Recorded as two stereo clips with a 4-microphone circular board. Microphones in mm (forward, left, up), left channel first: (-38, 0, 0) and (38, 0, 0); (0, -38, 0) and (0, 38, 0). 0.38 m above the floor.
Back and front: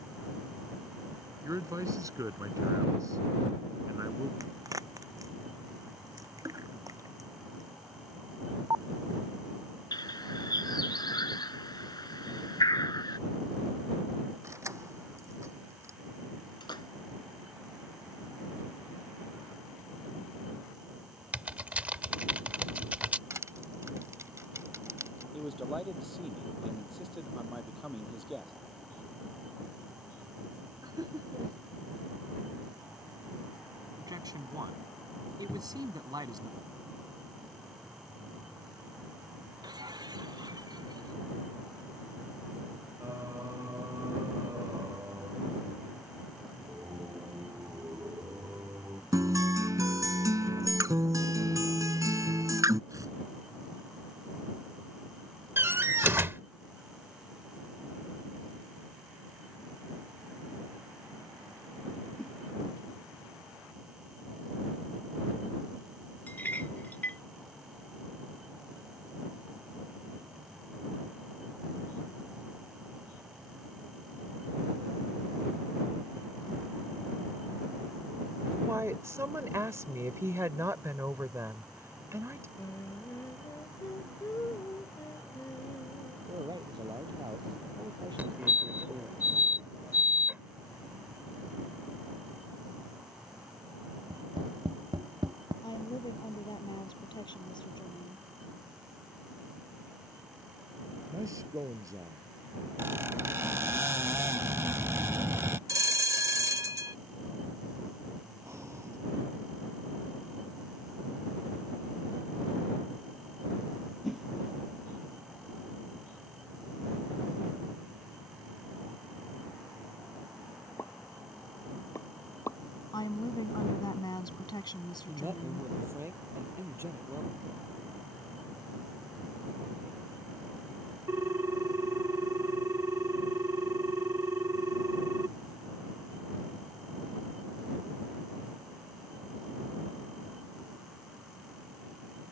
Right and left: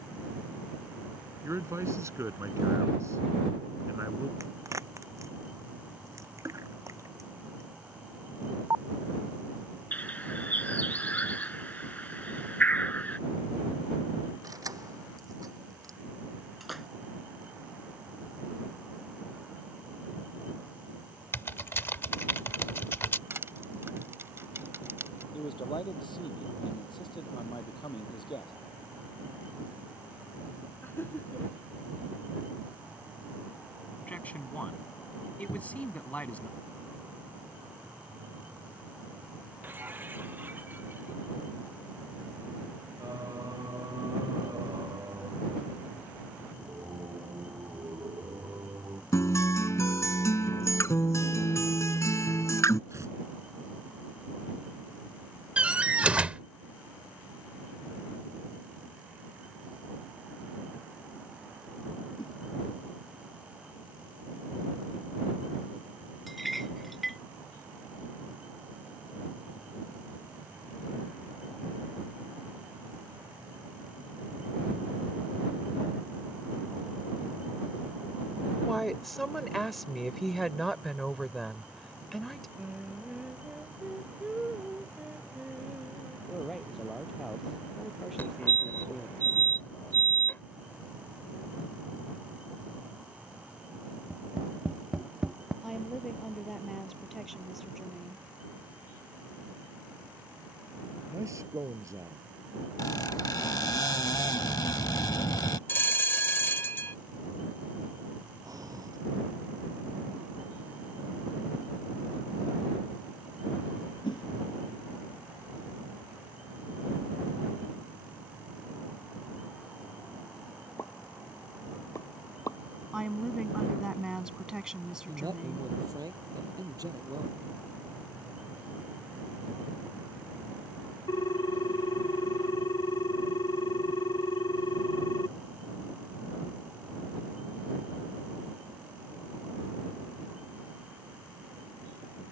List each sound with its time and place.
1.4 s a man speaking: 40° left
4.4 s a crack: 40° left
9.9 s a bird: 160° right
14.4 s keys jangling: 50° left
16.6 s a splash: straight behind
21.3 s typing on a keyboard: 60° right
23.3 s crushing: 40° left
25.3 s a man speaking: 90° right
30.8 s laughter: 30° right
34.0 s a man speaking: 20° right
35.5 s a cupboard door: 100° right
39.6 s breaking glass: 25° left
43.0 s singing: 50° left
49.1 s a guitar: 40° right
52.9 s tearing paper: 40° left
55.6 s a door slam: 25° left
62.2 s a whoosh: 100° right
66.3 s a clink: straight behind
78.7 s a woman speaking: straight ahead
82.6 s singing: 160° left
86.3 s a man speaking: 5° left
88.2 s a fire alarm: 50° right
94.1 s tapping: 10° left
95.6 s a woman speaking: 175° left
101.1 s a man speaking: 40° left
102.8 s a squeak: 55° right
105.7 s a bell: 35° right
108.4 s breathing: 50° left
114.0 s a whoosh: 90° right
120.8 s a pop: 135° right
122.9 s a woman speaking: 170° left
125.1 s a man speaking: 55° left
131.1 s a ringtone: 55° right